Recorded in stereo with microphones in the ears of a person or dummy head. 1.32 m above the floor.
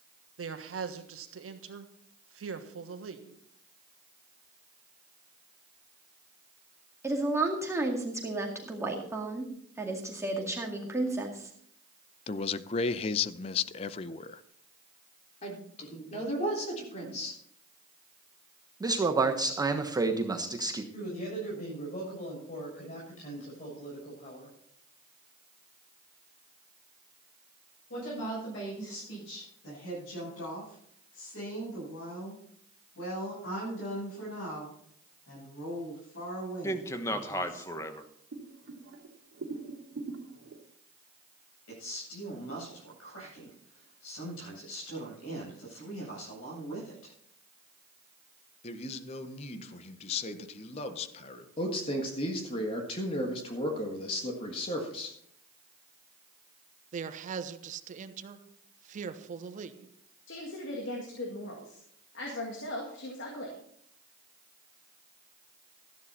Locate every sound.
0.4 s a man speaking: 75° right (ahead or behind), 1.3 m
7.0 s a woman speaking: 20° right (ahead or behind), 2 m
12.3 s a man speaking: 40° left (ahead or behind), 0.6 m
15.4 s a woman speaking: 50° left (ahead or behind), 3.5 m
18.8 s a man speaking: 25° right (ahead or behind), 1.2 m
20.9 s a man speaking: 40° left (ahead or behind), 7 m
27.9 s a woman speaking: 65° left (ahead or behind), 8 m
29.6 s a woman speaking: 70° left (ahead or behind), 9 m
36.6 s a man speaking: 20° left (ahead or behind), 1.3 m
38.3 s boiling: 70° right (ahead or behind), 2.5 m
41.7 s a man speaking: 85° left, 9 m
48.6 s a man speaking: 45° left (ahead or behind), 1.3 m
51.6 s a man speaking: 40° left (ahead or behind), 1.7 m
56.9 s a man speaking: 40° right (ahead or behind), 1.1 m
60.3 s a woman speaking: 60° left (ahead or behind), 2 m